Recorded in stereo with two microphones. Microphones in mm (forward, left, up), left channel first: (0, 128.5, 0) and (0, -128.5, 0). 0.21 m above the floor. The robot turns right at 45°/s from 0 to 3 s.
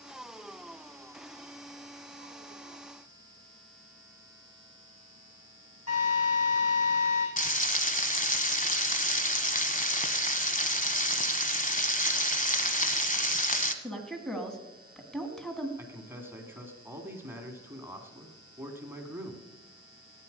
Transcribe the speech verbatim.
Select your girls, but don't tell them. I confess I trust all these matters to an ostler or to my groom.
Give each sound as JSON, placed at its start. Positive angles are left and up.
{"t": 5.9, "sound": "a drill", "side_deg": 75, "distance_m": 6.5}
{"t": 7.4, "sound": "frying", "side_deg": 30, "distance_m": 1.1}
{"t": 13.8, "sound": "a woman speaking", "side_deg": 0, "distance_m": 1.9}
{"t": 15.8, "sound": "a man speaking", "side_deg": -10, "distance_m": 1.9}